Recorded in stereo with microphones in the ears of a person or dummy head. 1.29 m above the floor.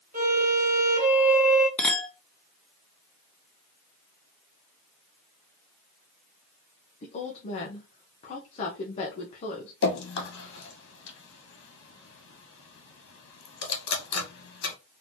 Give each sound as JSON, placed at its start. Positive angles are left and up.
{"t": 0.1, "sound": "a violin", "side_deg": -50, "distance_m": 1.4}
{"t": 1.8, "sound": "a clink", "side_deg": 0, "distance_m": 0.5}
{"t": 7.0, "sound": "a woman speaking", "side_deg": 40, "distance_m": 1.0}
{"t": 9.8, "sound": "dripping", "side_deg": 75, "distance_m": 1.5}